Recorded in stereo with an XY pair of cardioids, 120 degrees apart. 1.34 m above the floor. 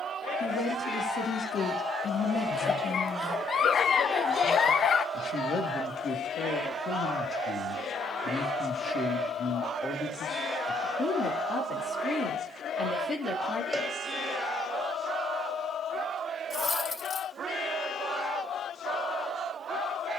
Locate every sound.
0.4 s a woman speaking: 45° left, 3 m
2.5 s a giggle: 40° left, 0.7 m
5.1 s a man speaking: 45° left, 2.5 m
10.8 s a woman speaking: 35° left, 3 m
13.7 s a cowbell: 10° right, 3.5 m
16.5 s a dropped coin: 40° left, 5 m